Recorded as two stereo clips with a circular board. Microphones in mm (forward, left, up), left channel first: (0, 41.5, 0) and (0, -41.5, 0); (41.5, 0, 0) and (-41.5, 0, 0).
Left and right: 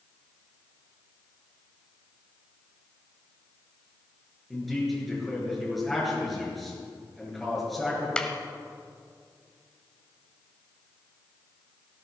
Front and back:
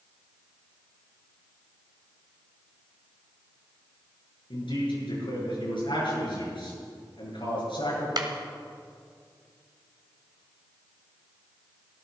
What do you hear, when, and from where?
4.5 s a man speaking: straight ahead, 7 m
8.2 s a clap: 165° left, 1.6 m